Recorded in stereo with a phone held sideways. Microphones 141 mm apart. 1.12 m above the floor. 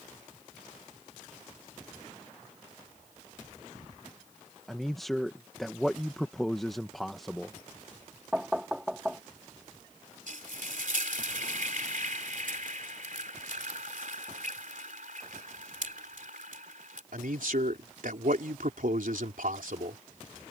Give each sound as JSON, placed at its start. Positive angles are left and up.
{"t": 2.8, "sound": "a bird", "side_deg": -85}
{"t": 4.7, "sound": "a man speaking", "side_deg": 0}
{"t": 8.3, "sound": "knocking", "side_deg": -5}
{"t": 10.3, "sound": "frying", "side_deg": -65}
{"t": 17.1, "sound": "a man speaking", "side_deg": -75}